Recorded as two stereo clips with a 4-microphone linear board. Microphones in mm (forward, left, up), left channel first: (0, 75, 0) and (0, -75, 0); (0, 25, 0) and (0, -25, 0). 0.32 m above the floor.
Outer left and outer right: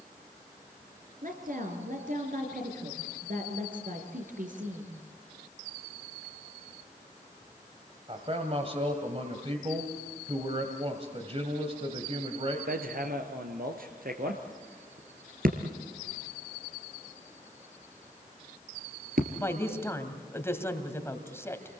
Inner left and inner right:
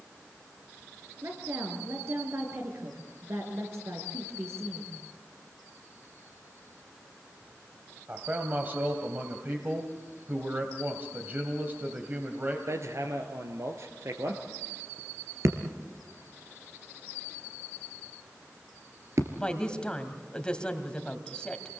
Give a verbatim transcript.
Let down, let down thy petticoat, that lets thy feet be seen. I found myself among a people who were at once the gentlest of the human race. Sledgehammer on mulch, take one. By this time, the sun was about to set,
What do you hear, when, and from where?
1.2 s a woman speaking: 60° right (ahead or behind), 4.5 m
8.1 s a man speaking: 40° right (ahead or behind), 2.0 m
12.7 s hammering: 70° right (ahead or behind), 2.5 m
19.4 s a woman speaking: 15° left (ahead or behind), 2 m